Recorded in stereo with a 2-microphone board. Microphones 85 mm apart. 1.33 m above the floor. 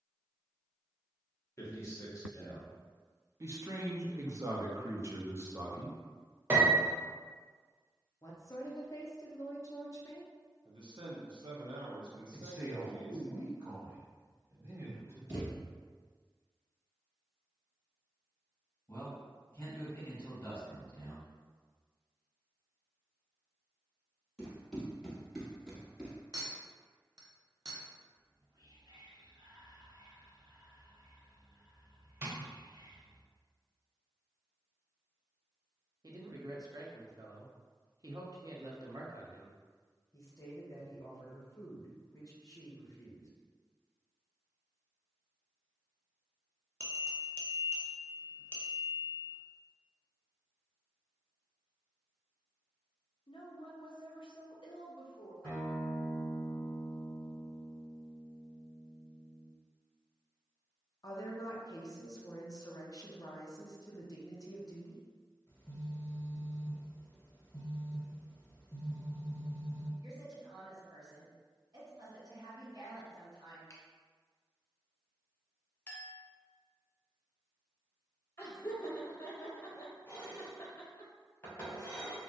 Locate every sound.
1.6 s a man speaking: 35° left (ahead or behind), 0.9 m
3.4 s a man speaking: 35° right (ahead or behind), 0.5 m
6.5 s a piano: 25° right (ahead or behind), 0.6 m
8.2 s a woman speaking: 40° left (ahead or behind), 0.7 m
10.7 s a man speaking: 70° right (ahead or behind), 0.5 m
12.3 s a man speaking: 25° right (ahead or behind), 1.2 m
15.3 s a thud: 25° right (ahead or behind), 1.3 m
18.9 s a man speaking: 30° left (ahead or behind), 1.4 m
24.4 s running footsteps: 10° left (ahead or behind), 1.7 m; by 26.1 s 15° right (ahead or behind), 1.3 m
26.3 s a clink: 50° right (ahead or behind), 0.5 m
28.1 s whispering: 50° right (ahead or behind), 1.1 m
32.2 s tapping: 25° right (ahead or behind), 1.3 m
36.0 s a man speaking: 45° right (ahead or behind), 0.6 m
40.1 s a woman speaking: 40° left (ahead or behind), 1.0 m
46.8 s a bell: 30° left (ahead or behind), 0.6 m
53.3 s a woman speaking: 70° left (ahead or behind), 0.6 m
55.4 s a guitar: 10° left (ahead or behind), 1.5 m
61.0 s a woman speaking: 45° left (ahead or behind), 0.6 m
65.5 s a phone buzzing: 25° left (ahead or behind), 0.7 m
70.0 s a woman speaking: 45° right (ahead or behind), 1.3 m
73.7 s a finger snap: 35° left (ahead or behind), 0.5 m
75.9 s a clink: 25° left (ahead or behind), 0.6 m
78.4 s laughter: 25° left (ahead or behind), 1.3 m
80.1 s dishes clattering: 25° left (ahead or behind), 1.4 m